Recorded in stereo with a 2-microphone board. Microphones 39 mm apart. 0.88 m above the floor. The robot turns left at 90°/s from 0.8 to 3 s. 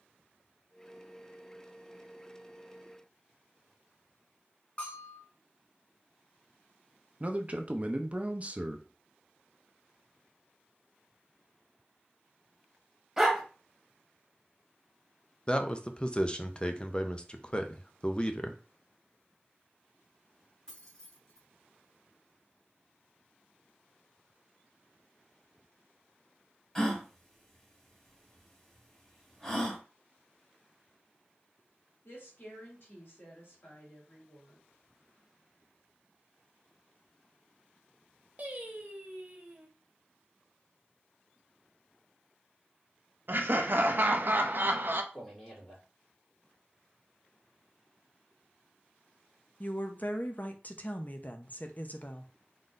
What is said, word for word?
Another gentleman in brown, sir. That was the position taken by Mister Clay, the leader. This guarantee satisfied everyone. Come mierda. You were very right to tell me then, said Isabel.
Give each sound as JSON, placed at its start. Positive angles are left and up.
{"t": 4.8, "sound": "a bell", "side_deg": 30, "distance_m": 2.0}
{"t": 7.2, "sound": "a man speaking", "side_deg": -30, "distance_m": 0.7}
{"t": 13.2, "sound": "a dog barking", "side_deg": -10, "distance_m": 1.0}
{"t": 15.5, "sound": "a man speaking", "side_deg": 25, "distance_m": 0.5}
{"t": 20.7, "sound": "keys jangling", "side_deg": 10, "distance_m": 1.6}
{"t": 26.8, "sound": "a gasp", "side_deg": 10, "distance_m": 2.5}
{"t": 32.0, "sound": "a woman speaking", "side_deg": 70, "distance_m": 2.0}
{"t": 38.4, "sound": "singing", "side_deg": -40, "distance_m": 1.1}
{"t": 43.3, "sound": "laughter", "side_deg": -55, "distance_m": 0.7}
{"t": 45.1, "sound": "a man speaking", "side_deg": 15, "distance_m": 2.5}
{"t": 49.6, "sound": "a woman speaking", "side_deg": 45, "distance_m": 0.6}